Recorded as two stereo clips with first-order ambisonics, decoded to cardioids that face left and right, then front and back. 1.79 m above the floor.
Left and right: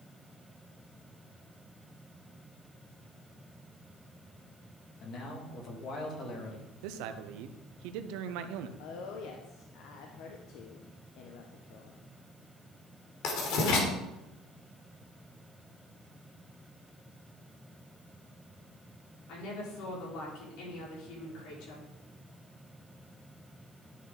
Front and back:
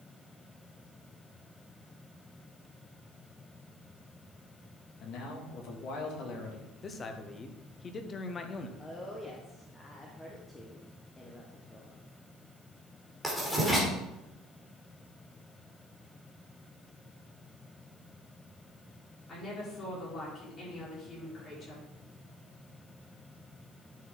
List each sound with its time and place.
5.0 s a man speaking: 40° left, 2.5 m
6.8 s a man speaking: 70° right, 0.9 m
8.8 s a woman speaking: 80° left, 1.0 m
13.2 s writing: 90° left, 2.5 m
19.3 s a woman speaking: 65° left, 5 m